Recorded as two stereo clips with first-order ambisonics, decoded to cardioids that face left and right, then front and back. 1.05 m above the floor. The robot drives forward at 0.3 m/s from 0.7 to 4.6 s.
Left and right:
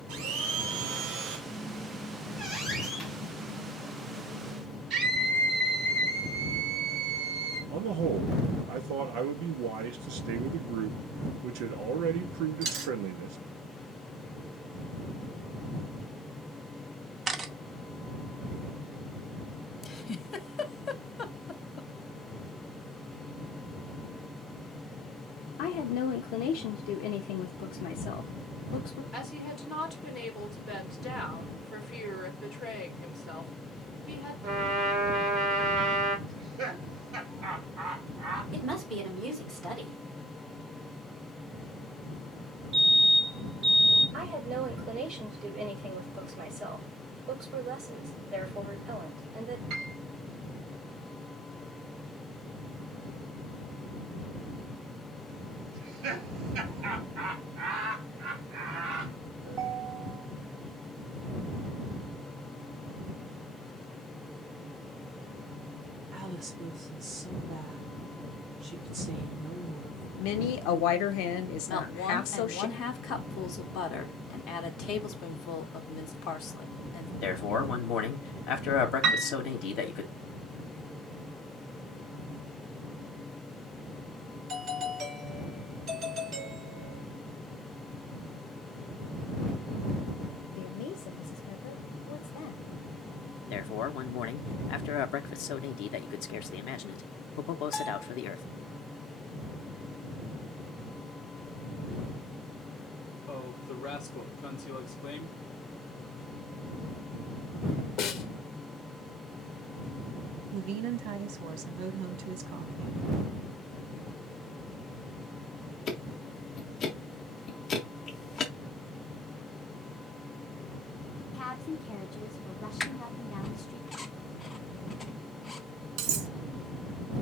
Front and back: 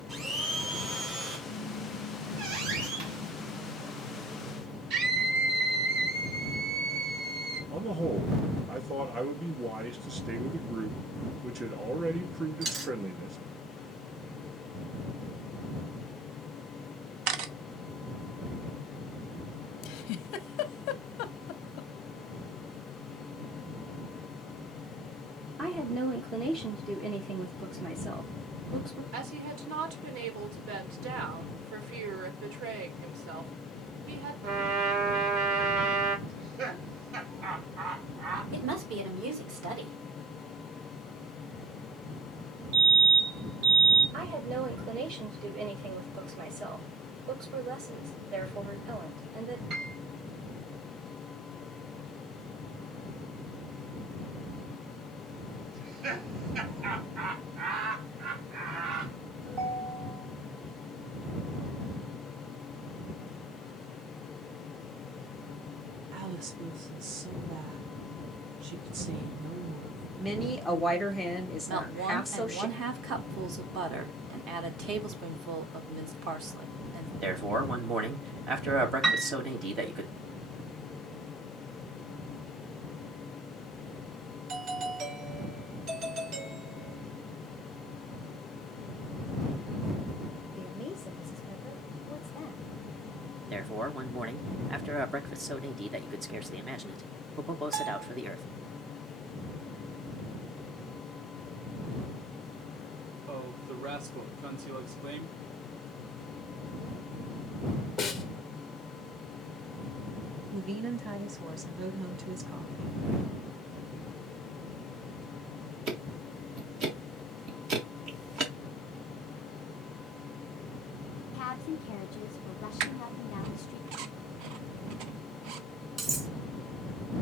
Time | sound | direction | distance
0.1 | a blender | 95° right | 1.9 m
1.5 | a squeak | straight behind | 1.9 m
4.9 | a scream | 160° right | 3.5 m
7.7 | a man speaking | 115° right | 1.6 m
12.6 | a dropped coin | 115° right | 2.0 m
17.3 | a camera shutter | 160° right | 0.8 m
19.8 | a giggle | 25° left | 0.5 m
25.6 | a woman speaking | 110° left | 0.8 m
29.1 | a woman speaking | straight behind | 2.5 m
34.4 | a trumpet | 155° right | 2 m
36.3 | laughter | 155° right | 3.5 m
38.5 | a woman speaking | 175° right | 3 m
42.7 | a fire alarm | 160° right | 4 m
44.1 | a woman speaking | 160° right | 3.5 m
49.7 | a piano | 140° right | 2 m
55.7 | laughter | 120° right | 3 m
59.5 | a ringtone | 170° right | 3.5 m
66.1 | a woman speaking | 160° right | 1.7 m
70.2 | a woman speaking | 85° left | 0.8 m
71.7 | a woman speaking | 135° left | 1.3 m
77.2 | a man speaking | 125° left | 1.6 m
79.0 | a piano | 110° right | 1.3 m
84.5 | a doorbell | 160° right | 4 m
90.5 | a woman speaking | 80° left | 0.8 m
93.5 | a man speaking | 105° left | 0.6 m
97.7 | a bell | 160° left | 0.9 m
103.3 | a man speaking | 140° left | 1.7 m
108.0 | a snare drum | 70° left | 0.8 m
110.5 | a woman speaking | 115° right | 1.2 m
115.9 | ticking | 140° left | 1.1 m
121.3 | a woman speaking | 20° left | 0.6 m
122.8 | a squeak | 165° left | 0.6 m
126.0 | cutlery clinking | 110° right | 1.1 m